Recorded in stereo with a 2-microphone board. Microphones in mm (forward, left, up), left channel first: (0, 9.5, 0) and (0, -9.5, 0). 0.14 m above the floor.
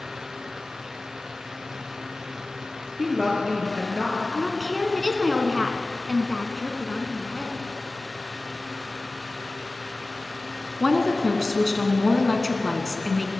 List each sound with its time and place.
3.0 s a woman speaking: 20° left (ahead or behind), 2.5 m
4.3 s a woman speaking: 5° left (ahead or behind), 1.2 m
10.8 s a woman speaking: 10° right (ahead or behind), 1.2 m